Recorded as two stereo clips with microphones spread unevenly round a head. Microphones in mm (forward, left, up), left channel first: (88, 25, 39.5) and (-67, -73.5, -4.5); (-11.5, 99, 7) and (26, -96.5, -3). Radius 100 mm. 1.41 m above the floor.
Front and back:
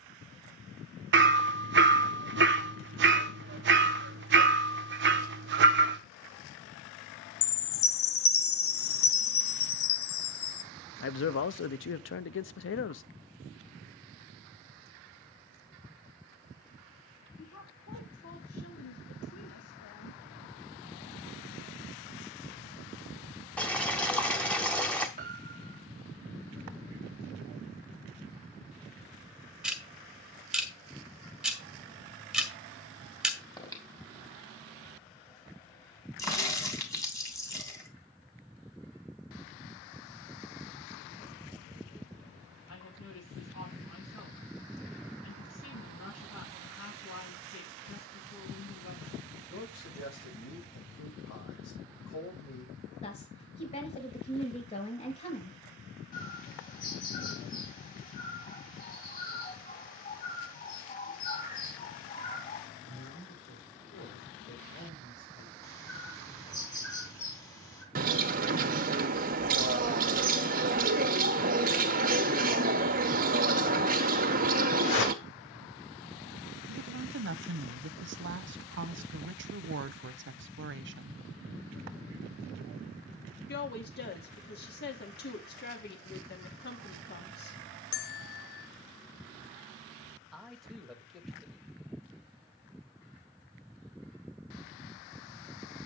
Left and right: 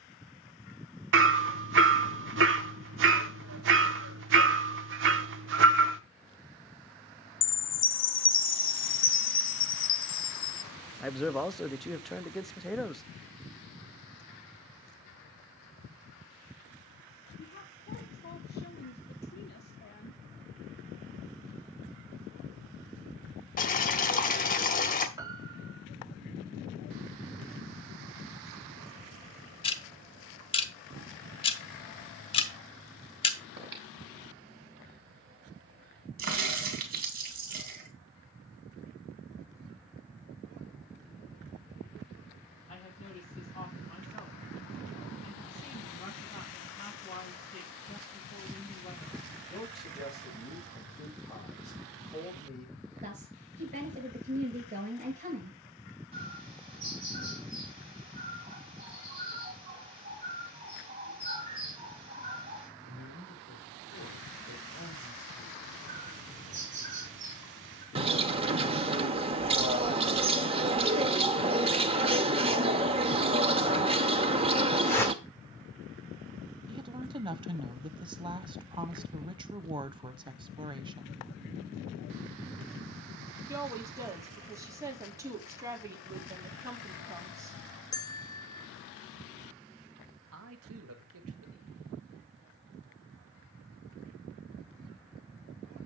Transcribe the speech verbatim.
Observe also that you have turned against potatoes. We have quite twelve shillings between us, Anne. Noticed his hawk myself, and have seen him rush past a half-wide pig just before windy weather. York suggested meat and fruit pies, cold meat. Thus, he benefited the community going and coming. In November fifty-four, Lord Elgin spoke. He had learned enough to know that this last promised a rich reward for its exploration. It always does, because she says I'm too extravagant with them if company comes. I, too, have a gift for you.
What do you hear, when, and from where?
1.1 s hammering: 115° right, 0.7 m
7.4 s a chime: 50° left, 0.5 m
11.0 s a man speaking: 10° left, 0.7 m
17.4 s a woman speaking: 55° left, 1.1 m
23.6 s boiling: 95° left, 1.2 m
25.2 s a piano: 135° right, 0.9 m
29.6 s ticking: 100° left, 1.1 m
33.6 s breathing: 35° right, 3 m
36.2 s a crack: 35° right, 3 m
42.7 s a woman speaking: 35° left, 7 m
49.5 s a man speaking: 20° left, 7.5 m
53.0 s a woman speaking: 25° right, 6.5 m
56.1 s a bird: 15° right, 7.5 m
62.8 s a man speaking: 65° left, 5 m
65.6 s a bird: 40° right, 3 m
68.0 s a bird: 120° right, 0.8 m
74.8 s a whoosh: 25° left, 2.5 m
76.7 s a woman speaking: 145° right, 0.7 m
83.5 s a woman speaking: 5° right, 3 m
87.9 s a bell: 30° left, 0.7 m
90.3 s a man speaking: 55° right, 1.8 m